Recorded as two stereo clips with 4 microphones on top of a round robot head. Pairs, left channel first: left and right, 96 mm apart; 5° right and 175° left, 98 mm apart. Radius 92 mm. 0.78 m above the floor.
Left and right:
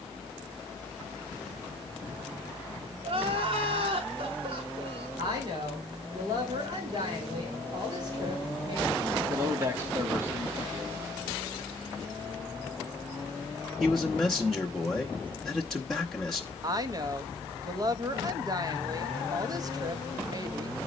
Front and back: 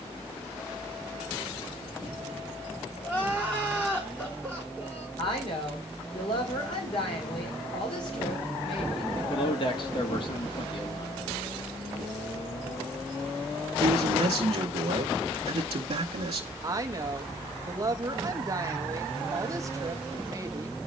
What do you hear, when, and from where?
3.0 s crying: 80° right, 3 m
5.2 s a woman speaking: 45° right, 2.5 m
9.3 s a man speaking: 30° right, 1.5 m
13.8 s a man speaking: 175° left, 1.0 m
16.6 s a woman speaking: 130° right, 1.0 m